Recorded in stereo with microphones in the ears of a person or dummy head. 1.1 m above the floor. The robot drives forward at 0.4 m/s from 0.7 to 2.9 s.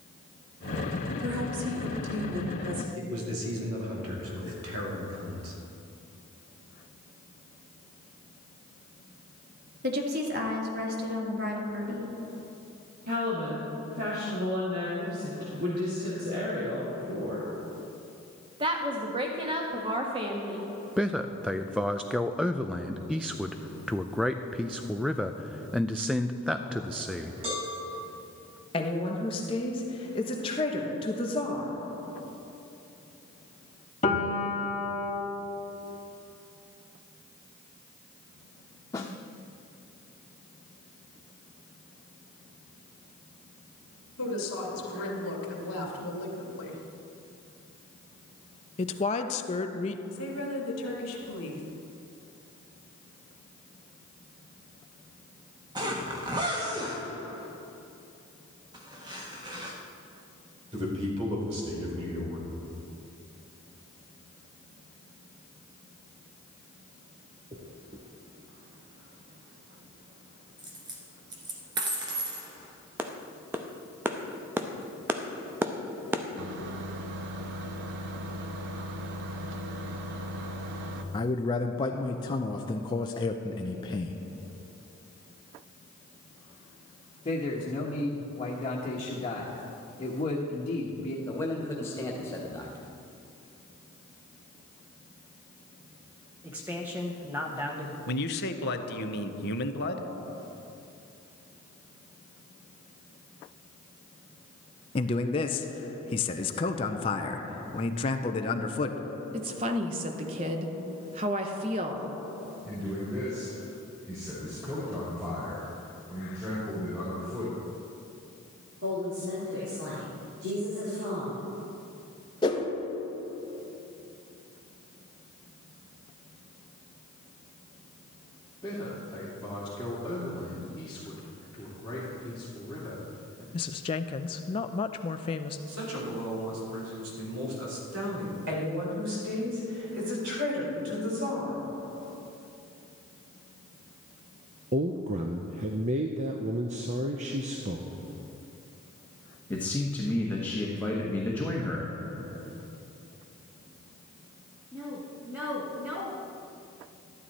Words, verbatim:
Perhaps he entertained it as it was the season of hunters with terrible guns. The gypsy's eyes rested on the bridal party. Caliban, fashionable and magnificent, would distance Ariel for. That was the breaking up of our family. Better, they advised, go overland eastward to a great peaceful river and descend that to the sea. Anyone who stays is a traitor to the Tsar. Buddha saw his grim look and laughed malignantly. Its wide skirt reached. Say rather the Turkish belief. To the people of the state of New York. I would rather bite my tongue off than cause Ayrton any pain. Say there is no need why Dante should die. It would, indeed, be... The women couldn't stand it, said the doctor. Expansion, not bounded. When you say blood, do you mean human blood? In doing this, he set his coat on fire when he trampled it underfoot. It's funny, said the kid, how I feel. In doing this, he set his coat on fire when he trampled it underfoot. Holden Smith to explain. Jesus is wrong. Better, they advised, go overland eastward to a great peaceful river. Missus Jenkins, not much more famous. Such a blow was produced the most astounding. Anyone who stays is a traitor to the Tsar. Old Grun had made that woman sorry she spoke. It seemed to me that she invited me to join her. No, no, no.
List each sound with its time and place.
1.2 s a woman speaking: 70° right (ahead or behind), 1.9 m; by 2.9 s 55° right (ahead or behind), 2 m
3.0 s a man speaking: 80° right, 2.5 m
9.8 s a woman speaking: 45° right (ahead or behind), 1.8 m
13.1 s a woman speaking: 45° right (ahead or behind), 2.5 m
18.6 s a woman speaking: 25° right (ahead or behind), 1.4 m
21.0 s a man speaking: 5° right (ahead or behind), 0.6 m
27.4 s a cowbell: 25° right (ahead or behind), 4 m
28.7 s a woman speaking: 25° left (ahead or behind), 1.2 m
34.0 s a piano: 35° left (ahead or behind), 2.5 m
38.9 s a snare drum: 15° left (ahead or behind), 0.7 m
44.2 s a woman speaking: 70° left (ahead or behind), 2.5 m
48.8 s a woman speaking: 35° left (ahead or behind), 0.6 m
50.1 s a woman speaking: 80° left, 1.8 m
55.8 s a zipper: 20° right (ahead or behind), 1.4 m
60.7 s a man speaking: 30° right (ahead or behind), 3.5 m
67.5 s a dropped coin: 25° right (ahead or behind), 1.9 m
73.0 s a clap: 10° right (ahead or behind), 0.7 m
76.4 s a microwave: 65° right (ahead or behind), 0.7 m
81.1 s a man speaking: 20° left (ahead or behind), 0.5 m
87.2 s a man speaking: 25° left (ahead or behind), 1.3 m
91.3 s a man speaking: 15° left (ahead or behind), 1.6 m
96.4 s a man speaking: 10° right (ahead or behind), 1.0 m
98.1 s a man speaking: 50° left (ahead or behind), 0.6 m
105.0 s a man speaking: 30° left (ahead or behind), 0.7 m
109.3 s a woman speaking: 30° right (ahead or behind), 1.1 m
112.6 s a man speaking: 10° right (ahead or behind), 3.5 m
118.8 s a woman speaking: 55° right (ahead or behind), 2.5 m
122.4 s a whoosh: 25° left (ahead or behind), 1.2 m
128.6 s a man speaking: 15° left (ahead or behind), 2.5 m
133.5 s a woman speaking: 25° left (ahead or behind), 0.5 m
135.7 s a man speaking: 85° right, 3.5 m
138.5 s a woman speaking: 60° right (ahead or behind), 4.5 m
144.7 s a man speaking: 35° right (ahead or behind), 0.6 m
149.5 s a man speaking: 5° left (ahead or behind), 1.2 m
154.7 s a woman speaking: 10° right (ahead or behind), 3 m